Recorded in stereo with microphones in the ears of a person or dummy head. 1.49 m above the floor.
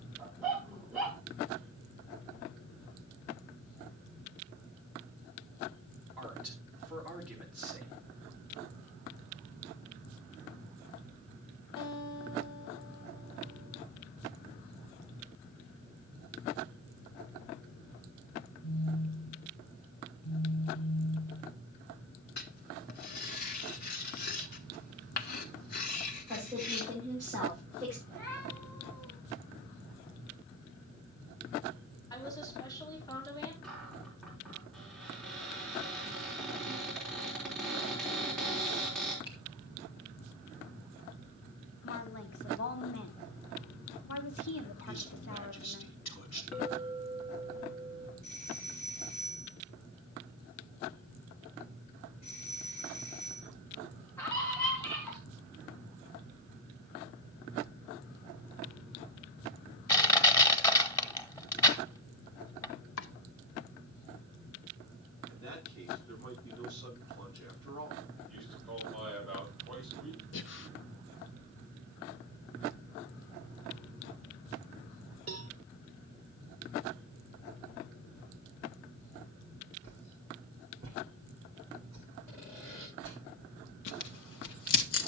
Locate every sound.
0.2 s a dog barking: 5° right (ahead or behind), 4 m
6.2 s a man speaking: 5° right (ahead or behind), 3.5 m
11.8 s a guitar: 30° left (ahead or behind), 1.2 m
18.6 s a phone buzzing: 30° left (ahead or behind), 1.0 m
22.4 s writing: 55° left (ahead or behind), 0.5 m
26.3 s a woman speaking: 20° left (ahead or behind), 6.5 m
28.1 s a cat meowing: 20° left (ahead or behind), 5 m
32.1 s a woman speaking: 30° left (ahead or behind), 3.5 m
33.6 s a cupboard door: 5° left (ahead or behind), 3.5 m
39.2 s a finger snap: 30° left (ahead or behind), 1.4 m
41.8 s a woman speaking: 75° left (ahead or behind), 1.2 m
44.9 s a man speaking: 70° left (ahead or behind), 2.5 m
46.5 s a clink: 5° left (ahead or behind), 1.9 m
48.2 s a doorbell: 55° left (ahead or behind), 3.5 m
54.2 s a scream: 15° left (ahead or behind), 2.5 m
59.9 s crushing: 20° left (ahead or behind), 1.1 m
63.0 s chopping: 65° left (ahead or behind), 0.5 m
65.3 s a man speaking: 35° left (ahead or behind), 8 m
68.3 s a man speaking: 5° left (ahead or behind), 6.5 m
70.3 s breathing: 55° left (ahead or behind), 0.6 m
75.3 s a cowbell: 35° right (ahead or behind), 1.3 m
79.8 s a whoosh: 30° right (ahead or behind), 1.8 m
82.3 s sawing: 15° left (ahead or behind), 8 m
83.9 s tearing paper: 80° left, 0.9 m